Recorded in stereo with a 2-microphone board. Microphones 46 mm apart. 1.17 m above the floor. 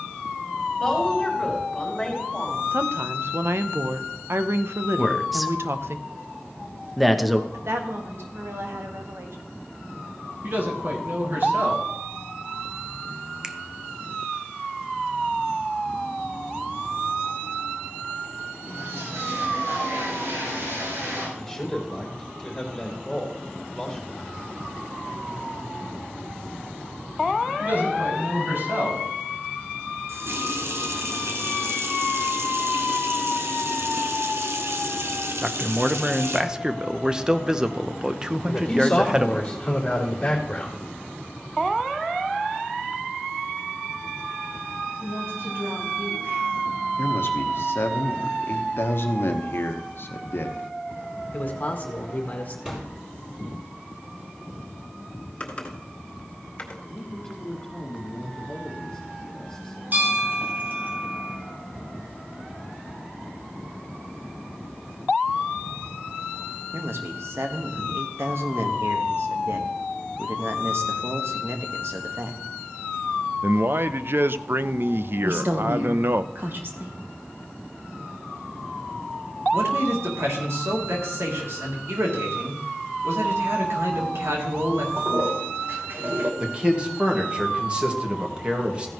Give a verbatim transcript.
Bowls are good on Lake Huang. Sometimes, when I am bored, I ring for Lydia, Words. and we talk things. That is a... At that moment, Marilla had a revelation. She doesn't quite know herself. I should have liked to have let fall flush. She doesn't quite know herself. Doctor Mortimer and Baskerville were still visible about two hundred yards ahead of us. Hung about in the background. He wants to drown Hughes. There must be seven or eight thousand men here, said Dick. It was possible he might have... Any particular time when you want to hold these, he asks. There must be seven or eight thousand men here, said Dick, who did not miss the full significance of the fact. Then why did you just bring me here? I don't know. Cautiously. What made his depression so vexatious and irritating was that it had a kind of casual... The kid's furniture consisted of a pair of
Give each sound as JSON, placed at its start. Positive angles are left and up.
{"t": 0.8, "sound": "a woman speaking", "side_deg": 15, "distance_m": 4.5}
{"t": 2.7, "sound": "a woman speaking", "side_deg": -70, "distance_m": 0.7}
{"t": 5.0, "sound": "a man speaking", "side_deg": 0, "distance_m": 0.7}
{"t": 7.5, "sound": "a woman speaking", "side_deg": -75, "distance_m": 1.7}
{"t": 10.4, "sound": "a man speaking", "side_deg": -50, "distance_m": 2.5}
{"t": 13.4, "sound": "a finger snap", "side_deg": -15, "distance_m": 0.7}
{"t": 18.6, "sound": "a toilet flushing", "side_deg": -80, "distance_m": 7.5}
{"t": 21.4, "sound": "a man speaking", "side_deg": 5, "distance_m": 3.5}
{"t": 27.6, "sound": "a man speaking", "side_deg": -55, "distance_m": 7.0}
{"t": 30.1, "sound": "a running tap", "side_deg": -70, "distance_m": 1.1}
{"t": 35.4, "sound": "a man speaking", "side_deg": -15, "distance_m": 0.7}
{"t": 38.5, "sound": "a man speaking", "side_deg": 10, "distance_m": 3.5}
{"t": 45.0, "sound": "a woman speaking", "side_deg": -70, "distance_m": 3.0}
{"t": 47.0, "sound": "a man speaking", "side_deg": 60, "distance_m": 1.1}
{"t": 51.3, "sound": "a man speaking", "side_deg": 35, "distance_m": 1.9}
{"t": 52.6, "sound": "a thud", "side_deg": -15, "distance_m": 5.0}
{"t": 55.4, "sound": "typing on a keyboard", "side_deg": 25, "distance_m": 1.8}
{"t": 56.9, "sound": "a man speaking", "side_deg": 20, "distance_m": 3.5}
{"t": 59.9, "sound": "a bell", "side_deg": -45, "distance_m": 3.0}
{"t": 66.7, "sound": "a man speaking", "side_deg": -70, "distance_m": 1.4}
{"t": 73.4, "sound": "a man speaking", "side_deg": -55, "distance_m": 0.5}
{"t": 75.2, "sound": "a woman speaking", "side_deg": -55, "distance_m": 1.8}
{"t": 79.5, "sound": "a man speaking", "side_deg": -80, "distance_m": 3.0}
{"t": 85.0, "sound": "a toilet flushing", "side_deg": -55, "distance_m": 1.4}
{"t": 86.4, "sound": "a man speaking", "side_deg": -25, "distance_m": 1.8}